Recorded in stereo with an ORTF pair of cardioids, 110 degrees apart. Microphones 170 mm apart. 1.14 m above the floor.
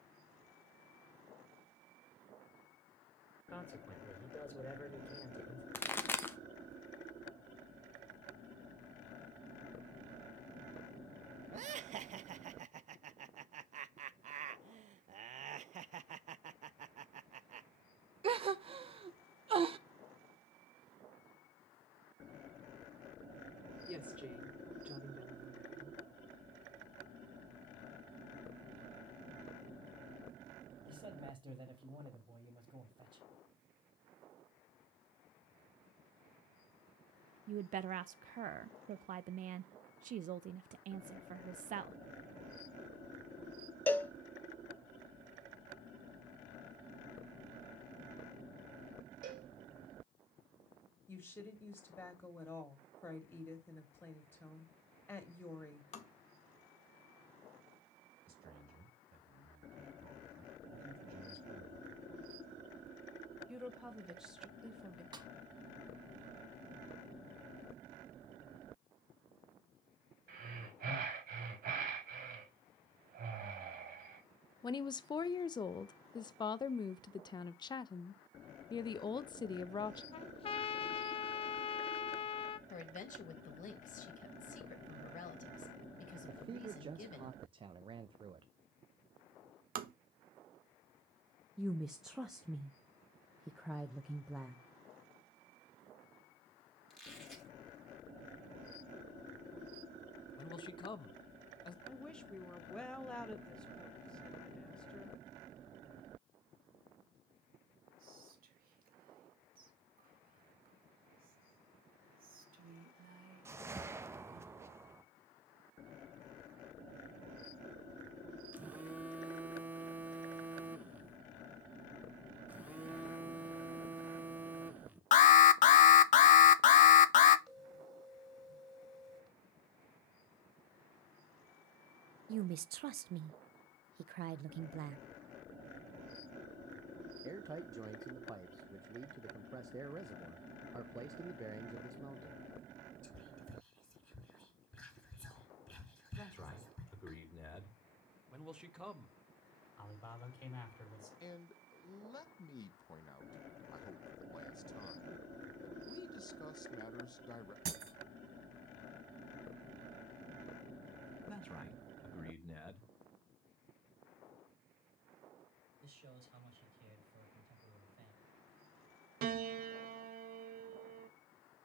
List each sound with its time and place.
3.5 s a man speaking: 10° left, 3 m
5.7 s a pop: 15° left, 0.9 m
11.5 s laughter: 45° right, 0.6 m
18.2 s a gasp: 35° right, 0.6 m
23.9 s a woman speaking: 10° right, 2.5 m
30.9 s a man speaking: 30° right, 2.5 m
37.5 s a woman speaking: 50° right, 0.5 m
43.9 s a cowbell: 10° left, 0.7 m
49.2 s a cowbell: 55° right, 2.5 m
51.1 s a woman speaking: 15° left, 3 m
55.9 s tapping: 45° left, 1.6 m
58.3 s a man speaking: 65° right, 3 m
63.5 s a woman speaking: 5° right, 1.9 m
65.1 s a snare drum: 25° right, 1.0 m
70.3 s breathing: 60° right, 3 m
74.6 s a woman speaking: 25° left, 0.7 m
80.1 s a trumpet: 35° left, 0.6 m
82.7 s a woman speaking: 50° left, 2 m
86.3 s a man speaking: 30° right, 0.5 m
89.8 s tapping: 55° right, 0.9 m
91.6 s a woman speaking: straight ahead, 0.9 m
96.9 s a squeak: straight ahead, 2.5 m
100.4 s a man speaking: 30° left, 1.1 m
101.9 s a woman speaking: 5° left, 1.1 m
108.0 s whispering: 60° right, 2.5 m
113.5 s a whoosh: 15° right, 0.6 m
118.5 s a phone buzzing: 10° right, 0.6 m
125.1 s an alarm: 50° left, 0.7 m
127.5 s a phone ringing: 5° left, 3 m
132.3 s a woman speaking: 65° right, 0.5 m
137.2 s a man speaking: 20° right, 0.7 m
143.0 s whispering: 15° left, 3 m
146.1 s a man speaking: 10° left, 3 m
148.3 s a man speaking: 5° right, 1.4 m
149.8 s a man speaking: 10° left, 3 m
151.2 s a man speaking: 25° left, 0.8 m
157.7 s breaking glass: 65° right, 3 m
161.3 s a man speaking: 5° left, 1.4 m
165.8 s a man speaking: 65° right, 3 m
169.2 s a piano: 65° right, 0.6 m